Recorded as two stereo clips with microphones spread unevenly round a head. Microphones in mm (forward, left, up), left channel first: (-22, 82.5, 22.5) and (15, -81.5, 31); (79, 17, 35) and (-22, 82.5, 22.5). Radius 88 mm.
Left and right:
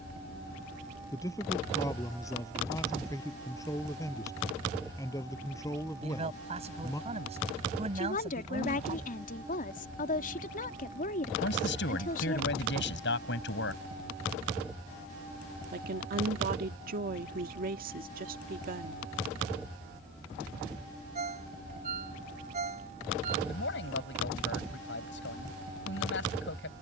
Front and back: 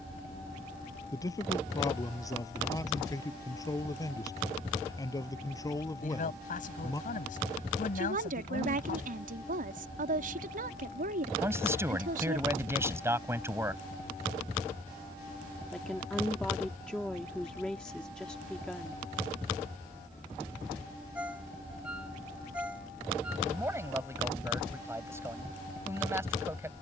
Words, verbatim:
The difficult problems of concentrated control of industry and of the control of wealth. She wondered where Raggedy Andy was, although she did not get worried about it. Once the steward had cleared away the dishes, Doc went to work. Like an unbodied joy whose race has just begun. Good morning, lovely Goldenberg, replied the scullion, whom the master cook had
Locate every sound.
1.1 s a man speaking: 30° left
6.0 s a man speaking: 20° right
8.0 s a woman speaking: 145° left
11.4 s a man speaking: 75° left
15.7 s a woman speaking: 120° right
21.1 s a ringtone: 130° right
23.5 s a man speaking: 75° left